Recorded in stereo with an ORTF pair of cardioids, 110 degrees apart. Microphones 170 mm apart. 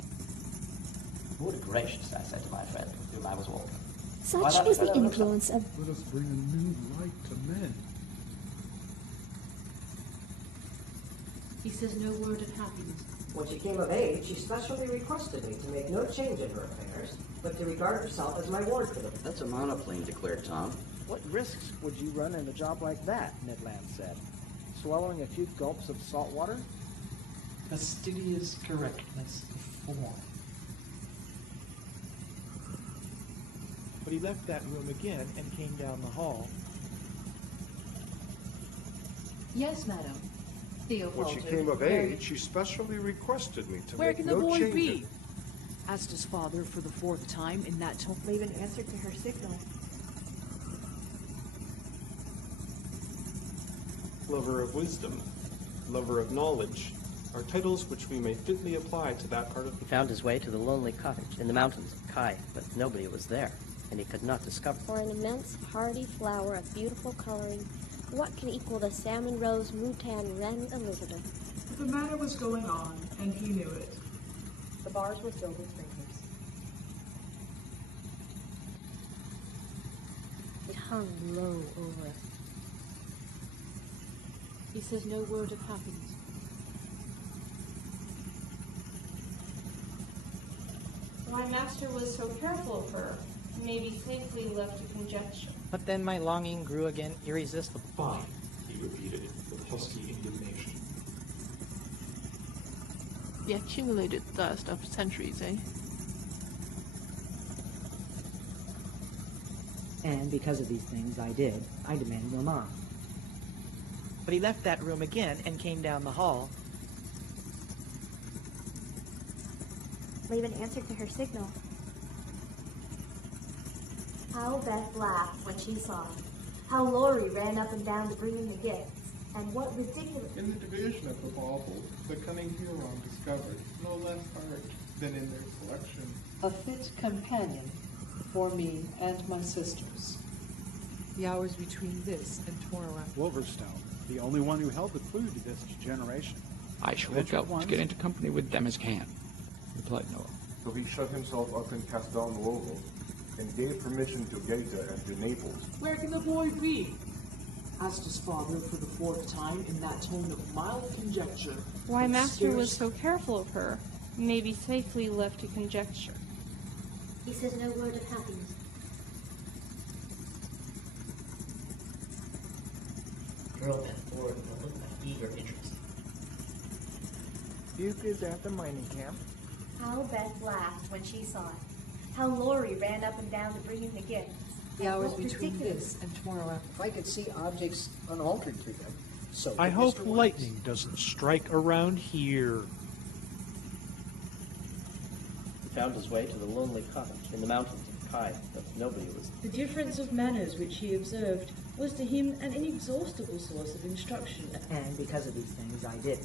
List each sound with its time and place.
1.4 s a man speaking: 35° left, 3.5 m
4.2 s a woman speaking: 60° right, 0.8 m
5.8 s a man speaking: 60° left, 1.1 m
11.6 s a woman speaking: 70° right, 4 m
13.3 s a man speaking: 25° right, 5 m
19.2 s a man speaking: straight ahead, 5 m
21.1 s a man speaking: 45° left, 0.9 m
27.7 s a woman speaking: 50° right, 4 m
34.1 s a man speaking: 40° left, 0.7 m
39.5 s a woman speaking: 20° left, 2 m
41.1 s a man speaking: 55° left, 1.5 m
44.0 s a woman speaking: 65° left, 0.5 m
48.2 s a woman speaking: 60° right, 1.2 m
54.3 s a man speaking: 40° left, 1.8 m
59.8 s a man speaking: 60° left, 0.6 m
64.9 s a woman speaking: 30° left, 0.6 m
71.7 s a woman speaking: 5° left, 7 m
74.8 s a woman speaking: 15° left, 3 m
80.7 s a woman speaking: 65° right, 0.8 m
84.7 s a woman speaking: 30° right, 0.8 m
91.3 s a woman speaking: 35° right, 7.5 m
95.7 s a man speaking: 5° left, 0.6 m
98.0 s a woman speaking: 45° right, 5.5 m
103.5 s a woman speaking: 60° left, 0.5 m
110.0 s a man speaking: 45° right, 0.9 m
114.3 s a man speaking: 50° right, 0.5 m
120.3 s a woman speaking: 10° left, 0.9 m
124.3 s a woman speaking: 20° right, 6 m
130.3 s a woman speaking: 55° right, 3.5 m
136.4 s a woman speaking: 35° left, 3.5 m
141.2 s a woman speaking: straight ahead, 1.5 m
143.2 s a man speaking: 55° right, 0.7 m
146.8 s a man speaking: 40° right, 0.5 m
150.7 s a man speaking: 20° right, 2.5 m
155.8 s a woman speaking: 25° right, 5 m
161.9 s a woman speaking: 40° right, 0.7 m
167.3 s a woman speaking: 65° right, 5.5 m
173.5 s a man speaking: 55° right, 6 m
177.8 s a man speaking: 5° left, 0.7 m
179.8 s a woman speaking: 50° right, 3 m
184.8 s a woman speaking: 5° left, 4 m
186.7 s a man speaking: 25° left, 2.5 m
189.6 s a man speaking: 55° left, 0.6 m
195.7 s a man speaking: 40° left, 3 m
199.4 s a woman speaking: straight ahead, 10 m
204.7 s a man speaking: 15° left, 1.7 m